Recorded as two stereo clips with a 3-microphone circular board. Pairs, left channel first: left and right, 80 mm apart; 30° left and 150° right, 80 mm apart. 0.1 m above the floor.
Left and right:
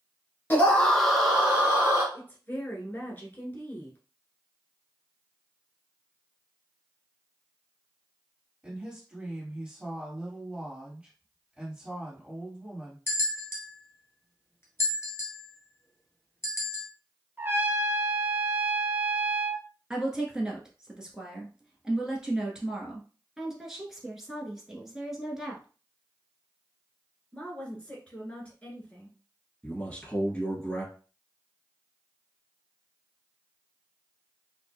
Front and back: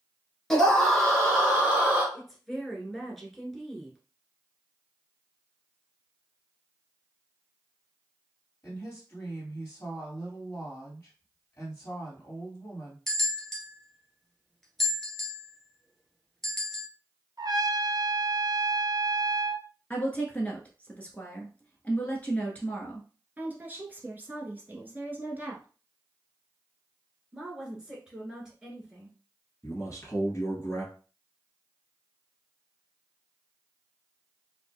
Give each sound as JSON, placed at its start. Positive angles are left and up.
{"t": 0.5, "sound": "a scream", "azimuth_deg": 110, "distance_m": 1.4}
{"t": 2.1, "sound": "a woman speaking", "azimuth_deg": 120, "distance_m": 1.2}
{"t": 8.6, "sound": "a woman speaking", "azimuth_deg": -20, "distance_m": 2.5}
{"t": 13.1, "sound": "a bell", "azimuth_deg": 120, "distance_m": 1.4}
{"t": 17.4, "sound": "a trumpet", "azimuth_deg": -145, "distance_m": 0.8}
{"t": 19.9, "sound": "a woman speaking", "azimuth_deg": -20, "distance_m": 1.2}
{"t": 23.4, "sound": "a woman speaking", "azimuth_deg": -165, "distance_m": 1.1}
{"t": 27.3, "sound": "a woman speaking", "azimuth_deg": 140, "distance_m": 1.6}
{"t": 29.6, "sound": "a man speaking", "azimuth_deg": 20, "distance_m": 2.0}